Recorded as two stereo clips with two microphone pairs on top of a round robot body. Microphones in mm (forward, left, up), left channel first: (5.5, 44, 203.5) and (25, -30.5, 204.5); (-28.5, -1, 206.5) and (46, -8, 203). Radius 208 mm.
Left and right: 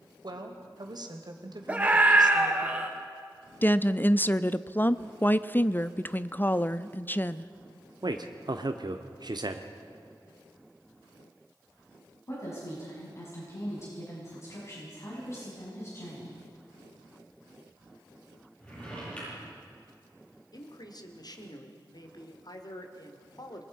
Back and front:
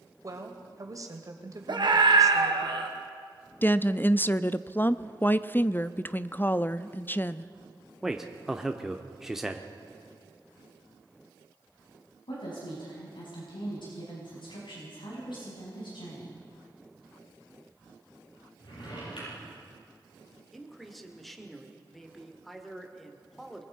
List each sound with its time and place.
0.2 s a woman speaking: 50° right, 3 m
1.7 s a scream: 5° right, 3 m
3.6 s a woman speaking: 135° left, 0.8 m
8.0 s a man speaking: 90° right, 1.3 m
12.3 s a woman speaking: 160° left, 5.5 m
18.6 s a drawer: straight behind, 10 m
20.5 s a man speaking: 85° left, 2.5 m